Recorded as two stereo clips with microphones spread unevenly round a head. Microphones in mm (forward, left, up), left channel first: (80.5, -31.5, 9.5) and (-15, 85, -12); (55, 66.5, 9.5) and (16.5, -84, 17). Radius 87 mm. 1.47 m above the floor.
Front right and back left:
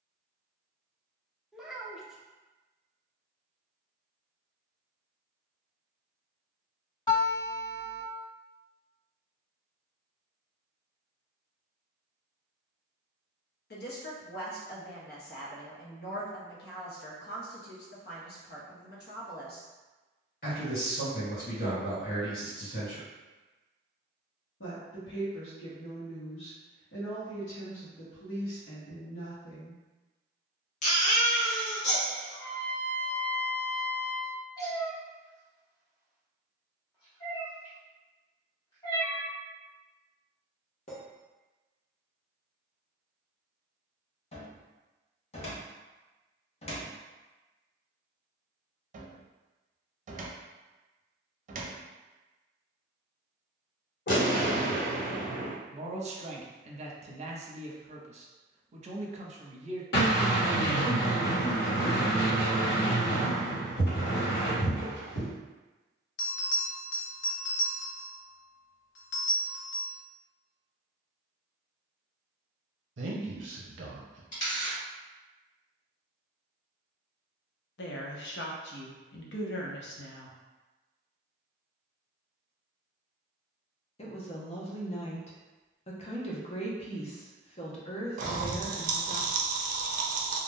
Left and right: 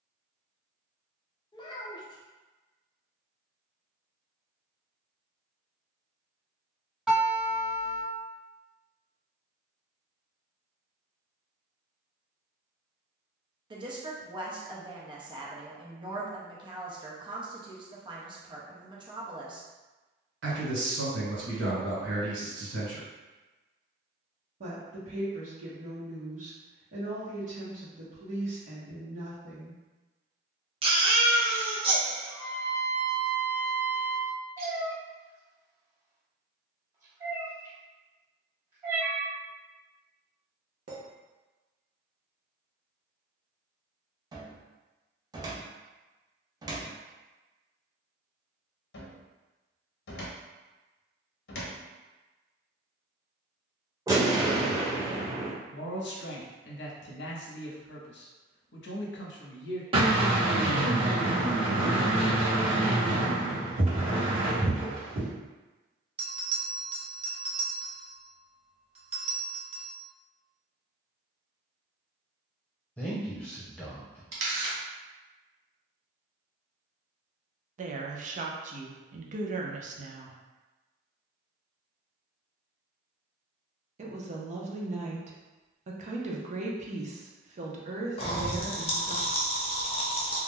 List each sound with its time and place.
1.5 s a child speaking: 30° left, 0.5 m
7.1 s a guitar: 25° right, 1.5 m
13.7 s a woman speaking: 45° right, 0.8 m
20.4 s a man speaking: 100° right, 1.4 m
24.6 s a woman speaking: 60° right, 0.9 m
30.8 s a baby crying: 60° right, 0.7 m
32.3 s a trumpet: 20° right, 1.0 m
34.6 s a cat meowing: 55° right, 1.0 m
40.9 s a clink: 85° right, 0.9 m
44.3 s a cupboard door: 50° right, 0.6 m
48.9 s a cupboard door: 90° left, 0.6 m
54.1 s an explosion: 35° right, 1.3 m
55.7 s a man speaking: 85° left, 0.7 m
59.9 s a drill: 45° right, 1.3 m
66.2 s a bell: 50° right, 0.6 m
73.0 s a man speaking: 160° left, 0.7 m
74.3 s a camera shutter: 105° right, 1.1 m
77.8 s a woman speaking: 65° right, 0.5 m
84.0 s a woman speaking: 80° right, 0.5 m
88.2 s a pop: 125° left, 0.5 m